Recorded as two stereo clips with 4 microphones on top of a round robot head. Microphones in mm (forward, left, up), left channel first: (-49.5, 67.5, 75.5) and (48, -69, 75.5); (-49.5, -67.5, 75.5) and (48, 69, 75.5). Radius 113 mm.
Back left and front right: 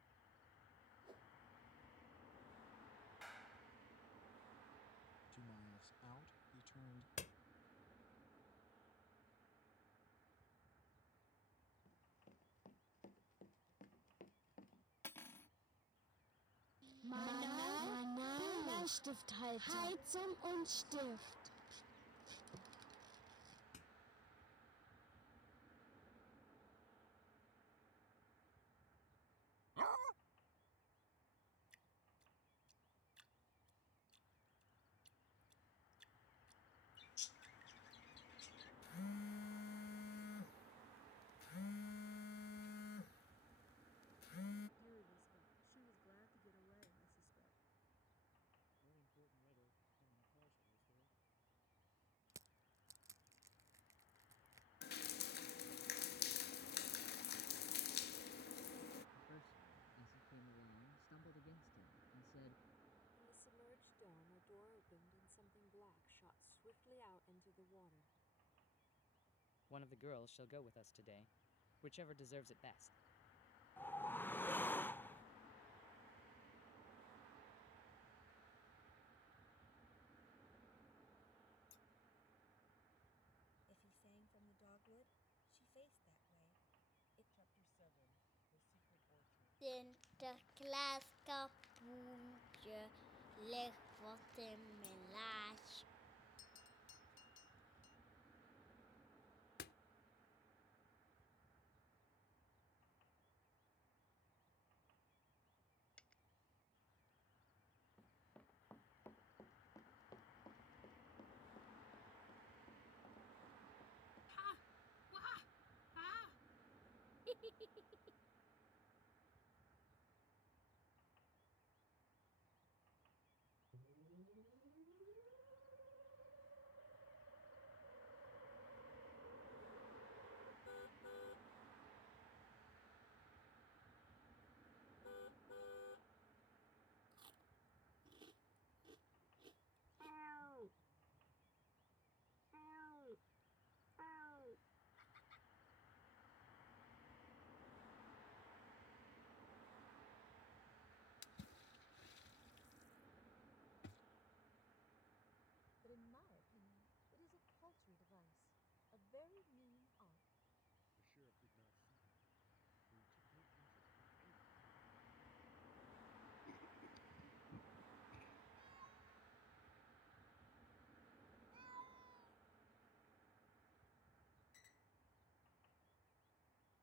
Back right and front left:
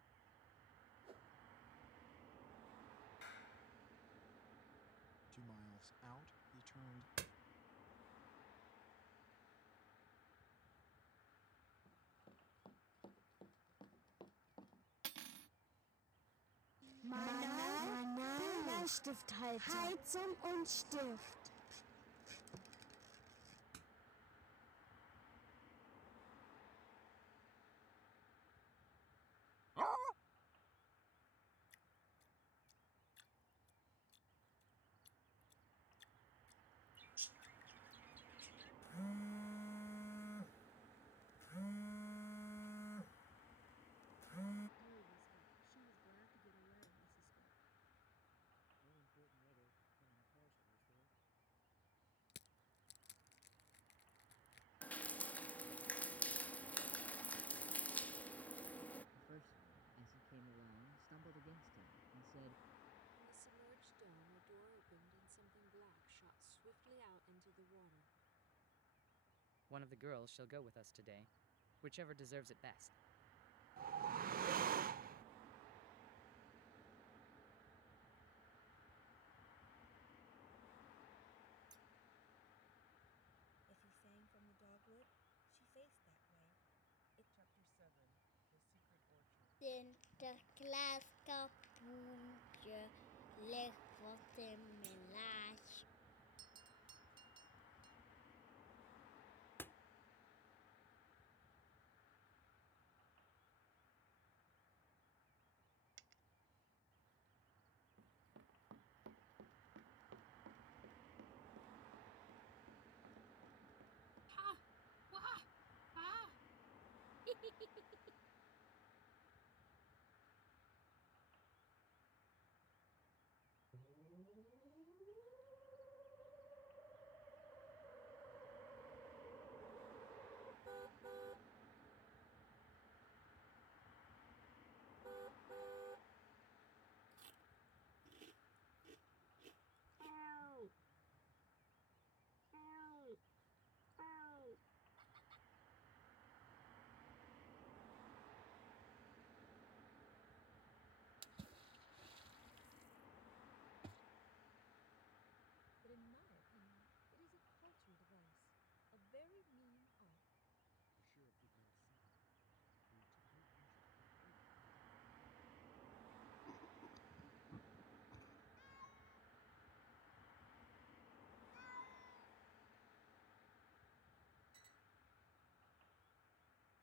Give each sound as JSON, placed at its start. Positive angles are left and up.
{"t": 1.0, "sound": "a whoosh", "azimuth_deg": 5}
{"t": 3.2, "sound": "a clap", "azimuth_deg": -145}
{"t": 5.3, "sound": "a man speaking", "azimuth_deg": 150}
{"t": 7.2, "sound": "a door slam", "azimuth_deg": 80}
{"t": 11.8, "sound": "running footsteps", "azimuth_deg": 175}
{"t": 15.0, "sound": "cutlery clinking", "azimuth_deg": 50}
{"t": 16.8, "sound": "a cupboard door", "azimuth_deg": -5}
{"t": 23.7, "sound": "a door slam", "azimuth_deg": 80}
{"t": 29.8, "sound": "a dog barking", "azimuth_deg": -35}
{"t": 31.7, "sound": "dripping", "azimuth_deg": -140}
{"t": 37.0, "sound": "a bird", "azimuth_deg": 135}
{"t": 38.8, "sound": "a phone buzzing", "azimuth_deg": 160}
{"t": 44.8, "sound": "a woman speaking", "azimuth_deg": -160}
{"t": 46.8, "sound": "a door slam", "azimuth_deg": 165}
{"t": 48.8, "sound": "a man speaking", "azimuth_deg": 180}
{"t": 52.3, "sound": "crushing", "azimuth_deg": -125}
{"t": 54.8, "sound": "dripping", "azimuth_deg": 150}
{"t": 59.1, "sound": "a man speaking", "azimuth_deg": 100}
{"t": 63.2, "sound": "a woman speaking", "azimuth_deg": 45}
{"t": 69.7, "sound": "a man speaking", "azimuth_deg": 75}
{"t": 73.8, "sound": "a whoosh", "azimuth_deg": 50}
{"t": 81.7, "sound": "scissors", "azimuth_deg": 120}
{"t": 83.7, "sound": "a woman speaking", "azimuth_deg": -175}
{"t": 87.3, "sound": "a woman speaking", "azimuth_deg": 75}
{"t": 89.6, "sound": "singing", "azimuth_deg": -145}
{"t": 94.8, "sound": "a clunk", "azimuth_deg": 60}
{"t": 96.4, "sound": "a bell", "azimuth_deg": 115}
{"t": 99.6, "sound": "a door slam", "azimuth_deg": 155}
{"t": 106.0, "sound": "a dropped coin", "azimuth_deg": 40}
{"t": 108.0, "sound": "running footsteps", "azimuth_deg": 35}
{"t": 114.3, "sound": "a scream", "azimuth_deg": 120}
{"t": 117.3, "sound": "a giggle", "azimuth_deg": 25}
{"t": 123.7, "sound": "a whoosh", "azimuth_deg": -50}
{"t": 130.7, "sound": "a car horn", "azimuth_deg": 125}
{"t": 137.1, "sound": "chewing", "azimuth_deg": 10}
{"t": 139.8, "sound": "a cat meowing", "azimuth_deg": 15}
{"t": 145.0, "sound": "laughter", "azimuth_deg": 115}
{"t": 151.2, "sound": "a splash", "azimuth_deg": 115}
{"t": 155.8, "sound": "a woman speaking", "azimuth_deg": -160}
{"t": 160.9, "sound": "a man speaking", "azimuth_deg": -135}
{"t": 166.4, "sound": "writing", "azimuth_deg": 165}
{"t": 168.6, "sound": "a cat meowing", "azimuth_deg": -115}
{"t": 174.5, "sound": "a clink", "azimuth_deg": 110}